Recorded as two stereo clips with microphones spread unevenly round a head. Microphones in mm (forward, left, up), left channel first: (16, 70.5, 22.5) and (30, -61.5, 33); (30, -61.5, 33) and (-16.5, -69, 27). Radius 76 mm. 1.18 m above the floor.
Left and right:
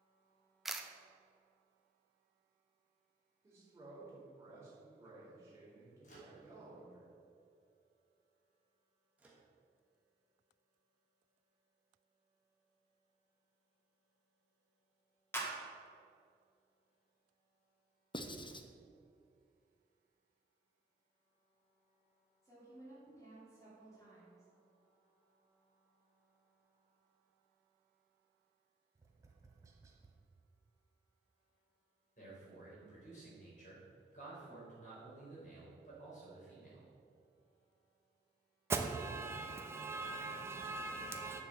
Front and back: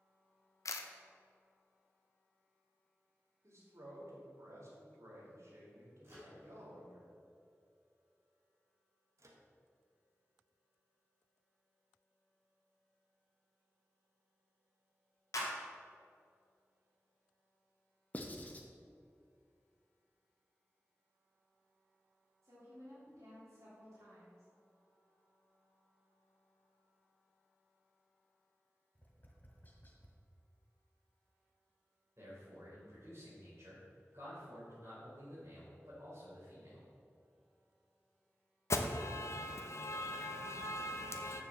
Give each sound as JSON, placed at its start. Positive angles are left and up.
{"t": 0.7, "sound": "a camera shutter", "azimuth_deg": 5, "distance_m": 0.9}
{"t": 3.4, "sound": "a man speaking", "azimuth_deg": -155, "distance_m": 4.0}
{"t": 6.0, "sound": "a microwave", "azimuth_deg": 135, "distance_m": 2.5}
{"t": 9.2, "sound": "a microwave", "azimuth_deg": -165, "distance_m": 1.3}
{"t": 15.3, "sound": "a clap", "azimuth_deg": 20, "distance_m": 1.9}
{"t": 18.1, "sound": "writing", "azimuth_deg": 65, "distance_m": 0.8}
{"t": 22.4, "sound": "a woman speaking", "azimuth_deg": 165, "distance_m": 3.5}
{"t": 28.9, "sound": "tapping", "azimuth_deg": -25, "distance_m": 1.5}
{"t": 32.2, "sound": "a man speaking", "azimuth_deg": 135, "distance_m": 4.0}
{"t": 38.7, "sound": "an alarm", "azimuth_deg": -10, "distance_m": 0.9}